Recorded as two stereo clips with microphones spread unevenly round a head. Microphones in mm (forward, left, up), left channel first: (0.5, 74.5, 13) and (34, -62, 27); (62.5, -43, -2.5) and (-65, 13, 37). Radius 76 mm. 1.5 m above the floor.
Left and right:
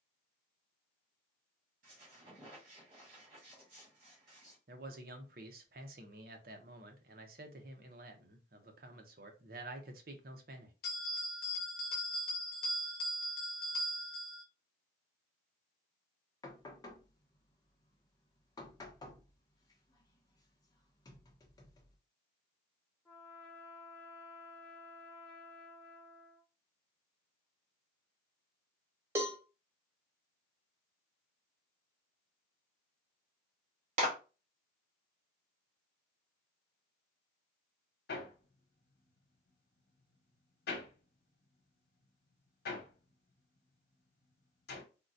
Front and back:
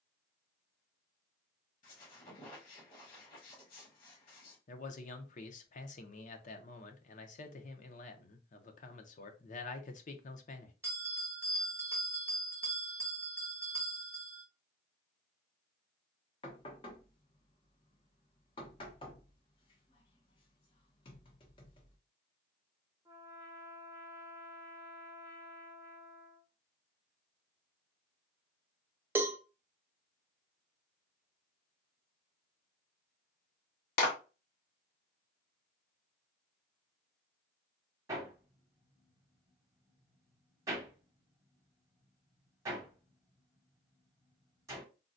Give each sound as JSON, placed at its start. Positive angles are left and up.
{"t": 1.8, "sound": "a squeak", "azimuth_deg": -60, "distance_m": 1.8}
{"t": 4.7, "sound": "a man speaking", "azimuth_deg": -65, "distance_m": 0.7}
{"t": 10.8, "sound": "a bell", "azimuth_deg": 85, "distance_m": 0.9}
{"t": 16.4, "sound": "knocking", "azimuth_deg": 40, "distance_m": 0.8}
{"t": 23.1, "sound": "a trumpet", "azimuth_deg": -170, "distance_m": 0.9}
{"t": 29.1, "sound": "a cowbell", "azimuth_deg": -140, "distance_m": 0.6}
{"t": 34.0, "sound": "a clap", "azimuth_deg": -40, "distance_m": 1.2}
{"t": 38.1, "sound": "hammering", "azimuth_deg": 90, "distance_m": 1.0}